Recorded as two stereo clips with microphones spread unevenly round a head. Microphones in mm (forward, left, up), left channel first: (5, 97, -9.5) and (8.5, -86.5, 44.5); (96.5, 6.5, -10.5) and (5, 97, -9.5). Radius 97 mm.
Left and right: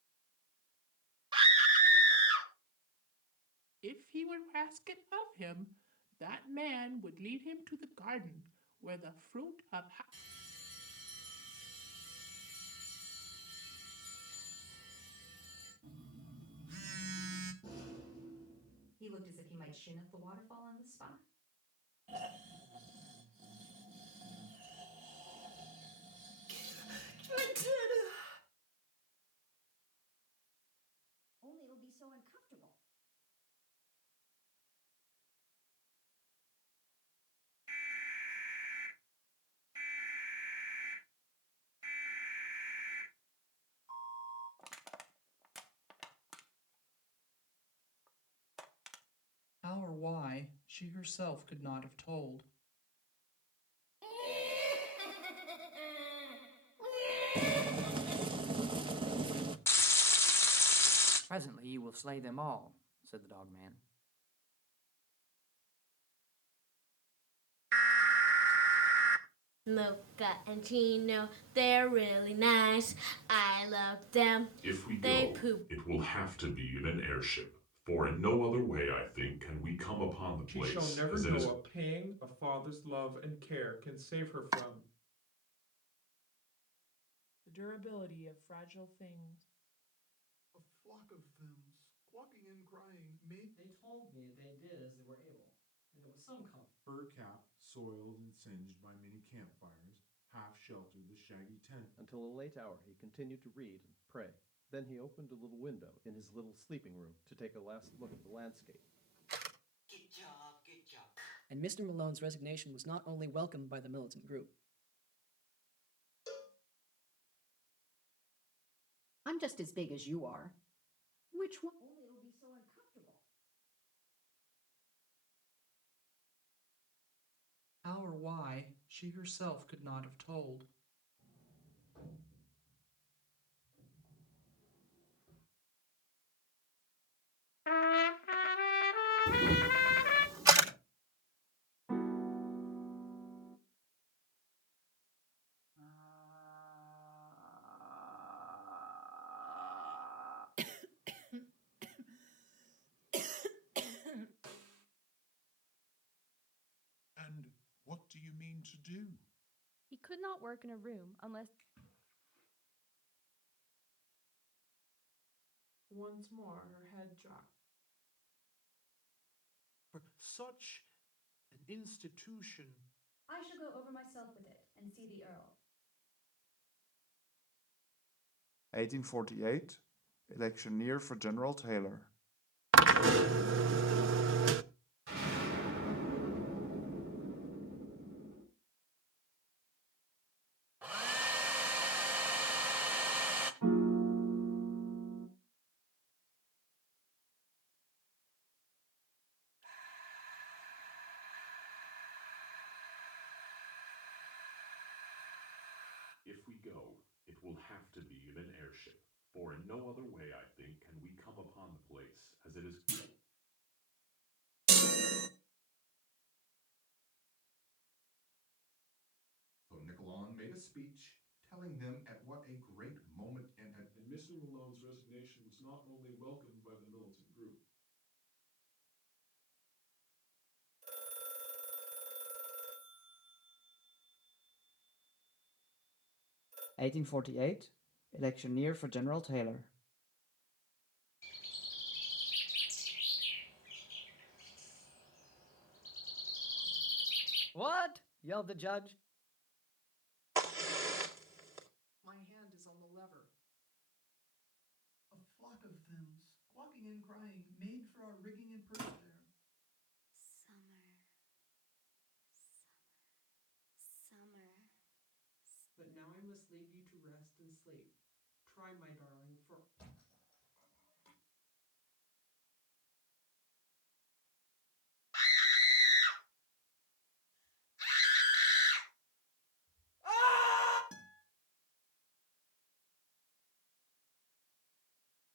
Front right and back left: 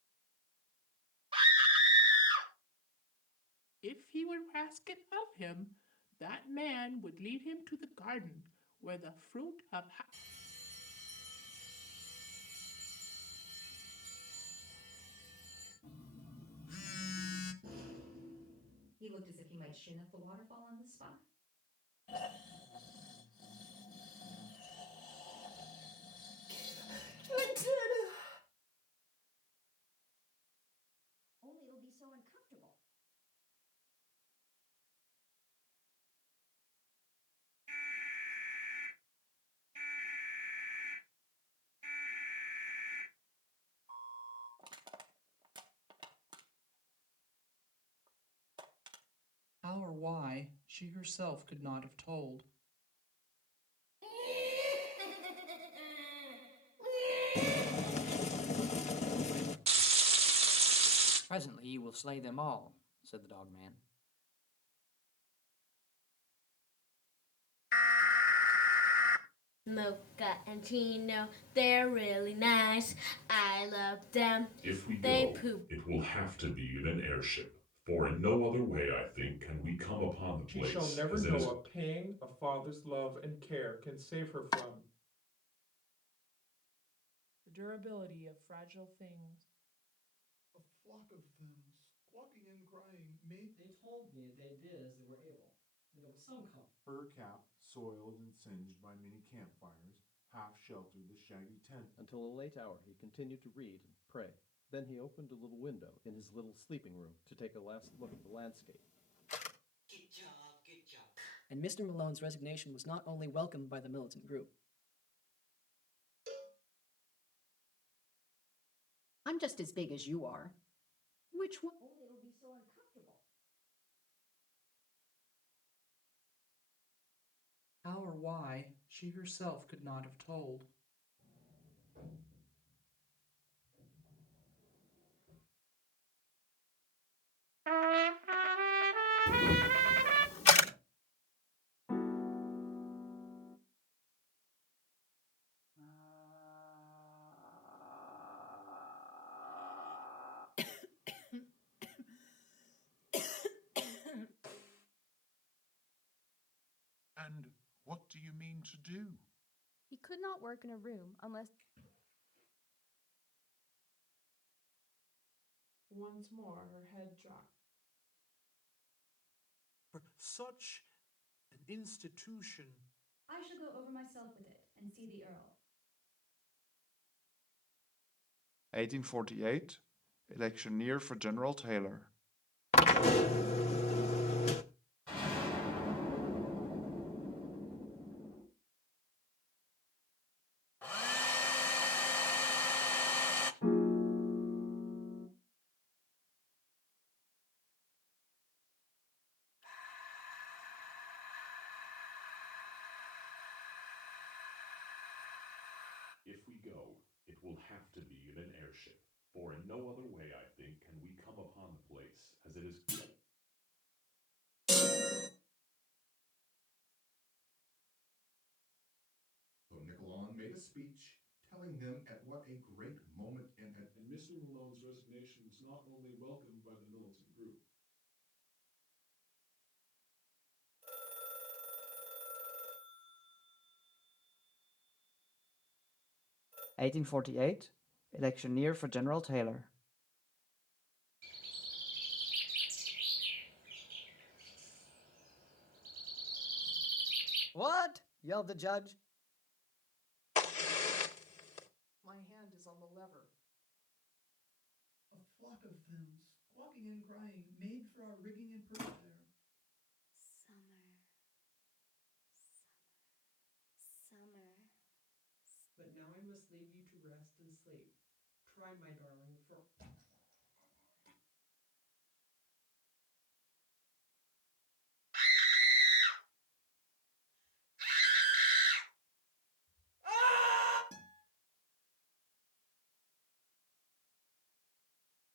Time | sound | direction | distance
1.3 | a scream | 160° right | 1.3 m
3.8 | a woman speaking | 40° right | 1.3 m
10.1 | a bell | 155° right | 7.5 m
15.8 | a phone buzzing | 50° right | 2 m
17.6 | a rattle | 160° left | 9.5 m
19.0 | a woman speaking | 170° right | 4.5 m
22.1 | snoring | 35° right | 1.7 m
26.5 | a sneeze | 120° right | 3.5 m
31.4 | a woman speaking | 150° right | 5.5 m
37.7 | an alarm | 165° right | 8.5 m
44.6 | crushing | 170° right | 0.6 m
49.6 | a woman speaking | 135° left | 1.5 m
54.0 | laughter | 175° right | 1.9 m
57.4 | boiling | 20° right | 1.1 m
59.7 | frying | 145° left | 1.1 m
61.3 | a man speaking | 5° right | 0.9 m
67.7 | an alarm | 60° right | 1.0 m
69.7 | singing | 65° right | 1.3 m
74.6 | a man speaking | straight behind | 9.5 m
80.5 | a woman speaking | 135° right | 3.5 m
84.5 | chopping | 5° right | 0.7 m
87.5 | a woman speaking | 140° left | 1.3 m
90.5 | a man speaking | 170° right | 3 m
93.6 | a man speaking | 170° left | 8 m
96.9 | a man speaking | 125° right | 5 m
102.0 | a man speaking | straight ahead | 0.7 m
107.8 | a camera shutter | 50° right | 1.2 m
109.9 | singing | 170° left | 3.5 m
111.5 | a man speaking | 35° right | 0.8 m
116.3 | a cowbell | 165° left | 2 m
119.2 | a woman speaking | 5° left | 1.0 m
121.8 | a woman speaking | 155° right | 5 m
127.8 | a woman speaking | 90° right | 3 m
131.2 | a sliding door | straight behind | 8.5 m
137.7 | a trumpet | 130° left | 0.8 m
139.3 | a camera shutter | 15° right | 2 m
141.9 | a piano | 25° left | 0.7 m
145.8 | frying | 105° right | 2.0 m
150.6 | a cough | 35° right | 0.7 m
154.4 | a snare drum | 90° right | 2 m
157.2 | a man speaking | 55° left | 1.0 m
159.9 | a woman speaking | 10° left | 0.5 m
161.6 | a splash | straight behind | 6.5 m
165.9 | a woman speaking | 160° right | 5 m
169.9 | a man speaking | 25° left | 1.1 m
173.3 | a woman speaking | 160° left | 3 m
178.7 | a man speaking | 55° left | 0.6 m
182.7 | a drill | 100° right | 0.5 m
185.1 | an explosion | 130° right | 4.5 m
190.8 | a hair dryer | 105° right | 0.8 m
193.6 | a piano | 90° right | 2.5 m
199.6 | breathing | 50° right | 2.5 m
206.2 | a man speaking | 170° right | 2.5 m
212.9 | a clunk | 135° right | 2.5 m
214.7 | a chime | 135° right | 0.8 m
219.7 | a man speaking | 175° right | 9.5 m
223.9 | a man speaking | 170° right | 9 m
230.8 | a phone ringing | 145° right | 4 m
236.8 | a man speaking | 35° left | 0.5 m
241.2 | a bird | 165° left | 7.5 m
247.6 | a man speaking | 20° left | 0.7 m
250.3 | a crack | 15° right | 2 m
252.0 | a woman speaking | 115° right | 4 m
255.1 | a man speaking | 175° left | 7 m
258.7 | a door slam | 150° right | 6.5 m
260.1 | whispering | 80° right | 1.3 m
265.8 | a woman speaking | 175° left | 9 m
269.8 | a thud | 175° left | 9.5 m
275.1 | a scream | 160° left | 3 m
280.9 | a guitar | 170° right | 3.5 m